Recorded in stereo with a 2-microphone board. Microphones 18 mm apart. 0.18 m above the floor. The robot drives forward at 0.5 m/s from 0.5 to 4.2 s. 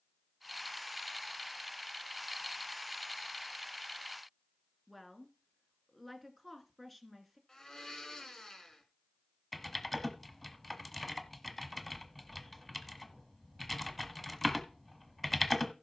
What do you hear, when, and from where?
4.9 s a woman speaking: 10° left (ahead or behind), 2.5 m
7.5 s a blender: 35° left (ahead or behind), 2 m
9.5 s typing on a keyboard: 5° left (ahead or behind), 1.1 m